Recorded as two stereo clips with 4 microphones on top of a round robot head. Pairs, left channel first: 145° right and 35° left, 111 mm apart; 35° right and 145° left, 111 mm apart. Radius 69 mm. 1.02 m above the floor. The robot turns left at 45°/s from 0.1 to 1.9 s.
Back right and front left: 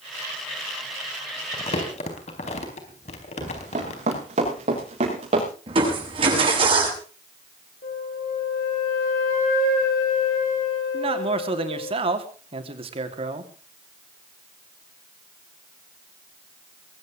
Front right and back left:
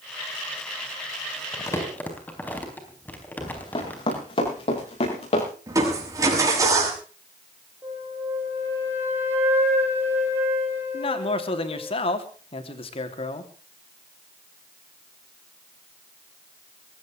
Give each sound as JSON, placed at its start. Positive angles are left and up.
{"t": 1.5, "sound": "crumpling", "azimuth_deg": -95, "distance_m": 4.5}
{"t": 3.4, "sound": "running footsteps", "azimuth_deg": 15, "distance_m": 9.5}
{"t": 5.7, "sound": "crushing", "azimuth_deg": 80, "distance_m": 7.5}
{"t": 7.8, "sound": "a flute", "azimuth_deg": -145, "distance_m": 6.5}
{"t": 10.9, "sound": "a man speaking", "azimuth_deg": 0, "distance_m": 3.0}